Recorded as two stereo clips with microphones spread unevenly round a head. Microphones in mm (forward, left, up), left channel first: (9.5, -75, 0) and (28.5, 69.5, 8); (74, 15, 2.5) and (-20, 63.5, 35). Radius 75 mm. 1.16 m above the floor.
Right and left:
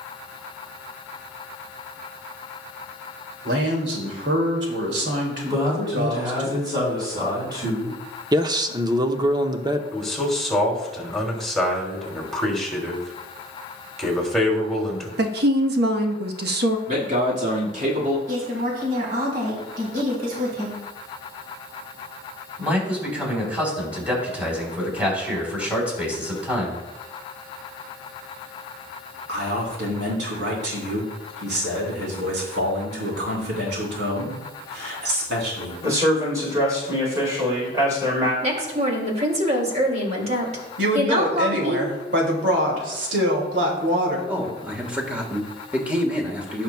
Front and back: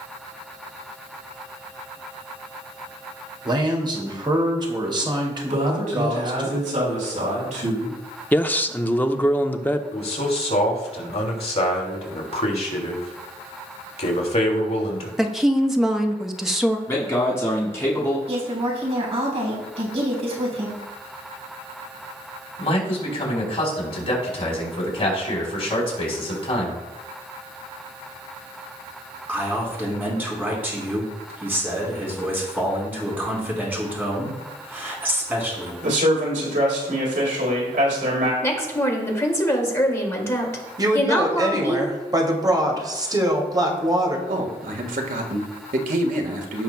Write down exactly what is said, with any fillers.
Lands and herds were assigned to but as its other side too. Yes, and the little girl in the bed was so soft and unexcited and appreciative, gave a favorable interest. But Keen's mind was disordered. Met guards are incapable. He has been working there all day, and Edith is with him. Mike was becoming accustomed to deputizing for the cashier for short spaces of time. I often meant to write to you, he said, his voice falling to a confidential tone. Especially. The servants addressed me officially as their man. Next morning, the prince arose early and went out. You would know it anywhere, by the broad, still, black water. Oh, I had forgotten. It came in after you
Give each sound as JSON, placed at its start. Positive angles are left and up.
{"t": 3.5, "sound": "a man speaking", "azimuth_deg": 100, "distance_m": 2.5}
{"t": 5.5, "sound": "a man speaking", "azimuth_deg": 145, "distance_m": 4.5}
{"t": 8.3, "sound": "a man speaking", "azimuth_deg": 25, "distance_m": 0.8}
{"t": 9.9, "sound": "a man speaking", "azimuth_deg": -10, "distance_m": 2.5}
{"t": 15.2, "sound": "a woman speaking", "azimuth_deg": 65, "distance_m": 1.1}
{"t": 16.9, "sound": "a man speaking", "azimuth_deg": 40, "distance_m": 2.0}
{"t": 18.3, "sound": "a woman speaking", "azimuth_deg": 120, "distance_m": 4.0}
{"t": 22.6, "sound": "a man speaking", "azimuth_deg": 0, "distance_m": 4.0}
{"t": 29.3, "sound": "a man speaking", "azimuth_deg": 75, "distance_m": 4.5}
{"t": 35.8, "sound": "a man speaking", "azimuth_deg": 155, "distance_m": 3.5}
{"t": 38.4, "sound": "a woman speaking", "azimuth_deg": 35, "distance_m": 2.5}
{"t": 40.8, "sound": "a woman speaking", "azimuth_deg": 95, "distance_m": 2.5}
{"t": 44.3, "sound": "a man speaking", "azimuth_deg": 165, "distance_m": 1.3}